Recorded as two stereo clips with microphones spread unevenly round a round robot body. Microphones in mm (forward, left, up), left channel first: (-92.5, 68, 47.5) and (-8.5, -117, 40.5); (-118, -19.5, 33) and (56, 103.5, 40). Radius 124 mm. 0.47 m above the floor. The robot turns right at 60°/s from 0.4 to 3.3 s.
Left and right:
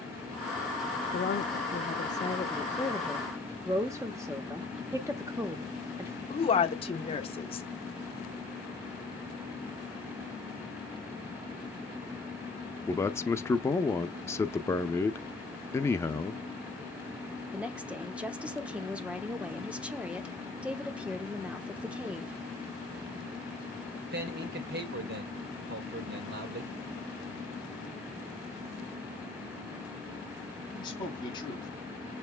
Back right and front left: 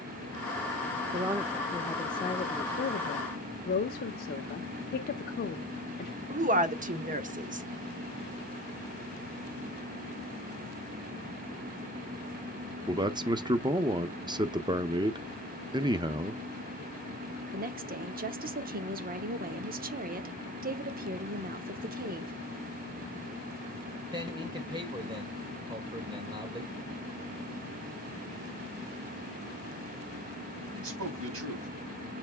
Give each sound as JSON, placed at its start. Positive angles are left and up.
{"t": 1.1, "sound": "a woman speaking", "azimuth_deg": 95, "distance_m": 0.9}
{"t": 6.3, "sound": "a woman speaking", "azimuth_deg": 65, "distance_m": 1.1}
{"t": 12.9, "sound": "a man speaking", "azimuth_deg": 60, "distance_m": 0.7}
{"t": 17.5, "sound": "a woman speaking", "azimuth_deg": 15, "distance_m": 1.0}
{"t": 24.1, "sound": "a man speaking", "azimuth_deg": -35, "distance_m": 1.9}
{"t": 30.7, "sound": "a man speaking", "azimuth_deg": 45, "distance_m": 3.0}